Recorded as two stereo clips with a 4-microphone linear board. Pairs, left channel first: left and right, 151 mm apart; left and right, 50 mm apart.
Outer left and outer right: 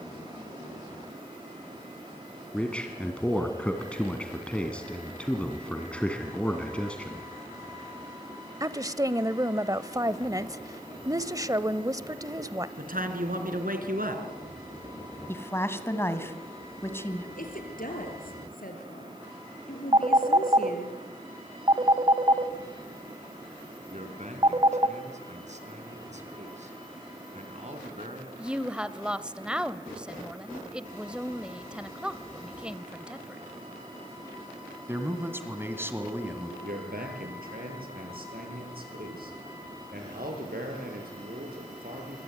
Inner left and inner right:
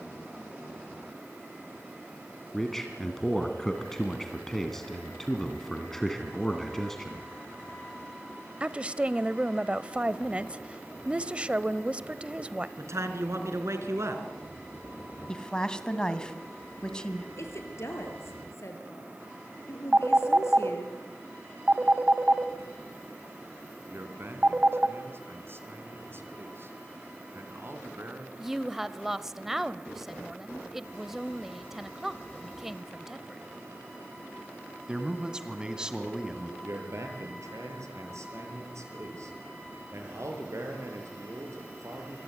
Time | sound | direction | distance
2.5 | a man speaking | 10° left (ahead or behind) | 2 m
8.6 | a woman speaking | 25° right (ahead or behind) | 0.9 m
12.8 | a man speaking | 70° right (ahead or behind) | 3.5 m
15.3 | a woman speaking | 15° left (ahead or behind) | 2 m
17.4 | a woman speaking | 70° left (ahead or behind) | 5.5 m
19.9 | a phone ringing | 35° right (ahead or behind) | 1.2 m
23.9 | a man speaking | 50° right (ahead or behind) | 3.5 m
28.4 | a woman speaking | 5° right (ahead or behind) | 1.0 m
34.9 | a man speaking | 15° right (ahead or behind) | 2.5 m
36.6 | a man speaking | 80° right | 7 m